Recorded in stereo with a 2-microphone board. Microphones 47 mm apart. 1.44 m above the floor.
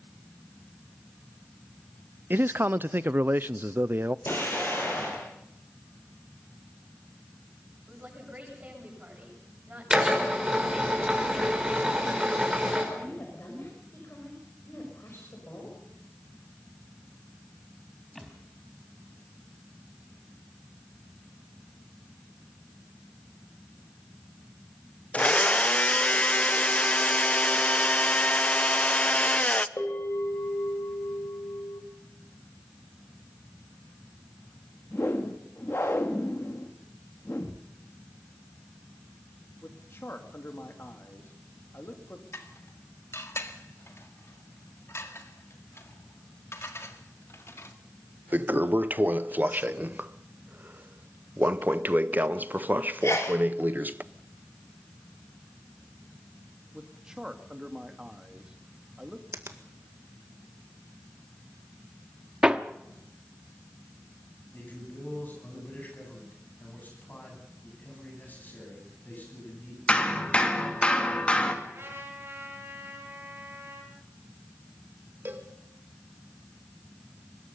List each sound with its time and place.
2.3 s a man speaking: 50° right (ahead or behind), 0.6 m
4.2 s an explosion: 55° left (ahead or behind), 7.5 m
7.9 s a woman speaking: 35° right (ahead or behind), 8.5 m
9.9 s a drill: 15° right (ahead or behind), 5 m
13.0 s a woman speaking: 65° left (ahead or behind), 5.5 m
18.1 s a thud: 10° left (ahead or behind), 4 m
25.1 s a blender: 30° left (ahead or behind), 0.6 m
29.8 s a bell: 60° left (ahead or behind), 3.5 m
34.9 s a whoosh: 60° left (ahead or behind), 2 m
39.6 s a man speaking: 60° left (ahead or behind), 3 m
42.3 s dishes clattering: 70° left (ahead or behind), 1.9 m
48.3 s a toilet flushing: 40° right (ahead or behind), 0.5 m
53.0 s a sneeze: 85° left, 4.5 m
56.7 s a man speaking: 15° right (ahead or behind), 2 m
59.3 s a finger snap: 70° right (ahead or behind), 1.8 m
62.4 s hammering: 20° right (ahead or behind), 1.0 m
64.5 s a man speaking: 40° left (ahead or behind), 9.5 m
69.9 s hammering: 25° left (ahead or behind), 2 m
71.7 s a trumpet: 55° right (ahead or behind), 7 m
75.2 s a cowbell: 55° right (ahead or behind), 2 m